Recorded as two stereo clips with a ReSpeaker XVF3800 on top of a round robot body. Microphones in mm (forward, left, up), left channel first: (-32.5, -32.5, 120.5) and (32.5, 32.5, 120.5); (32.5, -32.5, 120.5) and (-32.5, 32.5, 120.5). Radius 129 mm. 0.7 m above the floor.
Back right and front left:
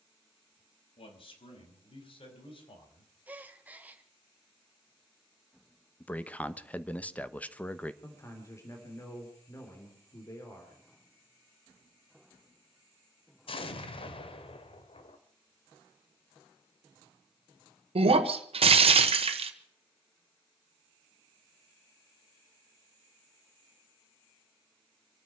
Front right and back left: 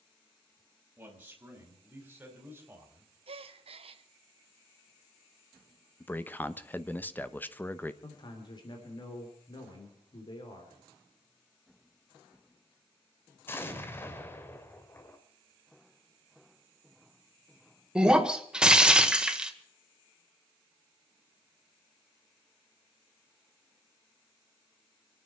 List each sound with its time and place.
1.0 s a man speaking: 150° right, 5.5 m; by 3.1 s 155° right, 6.5 m
3.3 s a gasp: 120° left, 1.1 m
6.0 s a man speaking: 85° right, 1.2 m
8.0 s a man speaking: 80° right, 3.5 m
13.5 s an explosion: 110° right, 1.6 m
17.9 s breaking glass: 55° left, 1.5 m